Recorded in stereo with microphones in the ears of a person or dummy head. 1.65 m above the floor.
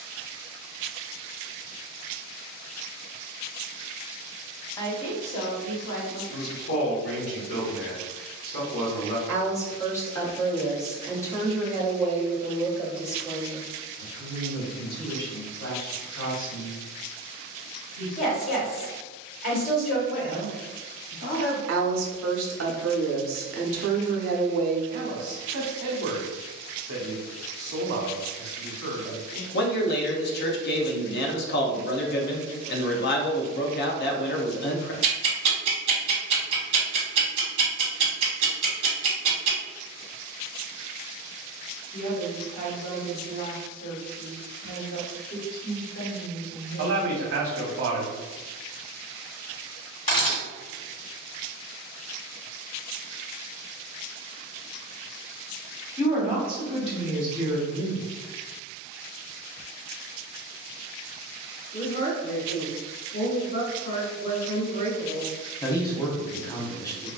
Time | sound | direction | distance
4.8 | a woman speaking | 30° left (ahead or behind) | 0.6 m
6.3 | a man speaking | 65° left (ahead or behind) | 1.2 m
9.3 | a woman speaking | 15° left (ahead or behind) | 1.0 m
14.0 | a woman speaking | 60° left (ahead or behind) | 1.7 m
18.2 | a woman speaking | 50° left (ahead or behind) | 1.4 m
20.1 | a woman speaking | 70° left (ahead or behind) | 1.3 m
21.7 | a woman speaking | 80° right | 0.6 m
24.9 | a man speaking | 60° right (ahead or behind) | 0.7 m
29.5 | a man speaking | 60° left (ahead or behind) | 0.5 m
35.0 | ticking | 40° right (ahead or behind) | 1.0 m
41.9 | a woman speaking | 55° left (ahead or behind) | 1.4 m
46.8 | a man speaking | 55° right (ahead or behind) | 0.8 m
50.1 | a camera shutter | 50° left (ahead or behind) | 1.9 m
56.0 | a woman speaking | 10° right (ahead or behind) | 1.4 m
61.7 | a woman speaking | 60° left (ahead or behind) | 1.7 m
65.6 | a man speaking | 25° left (ahead or behind) | 0.6 m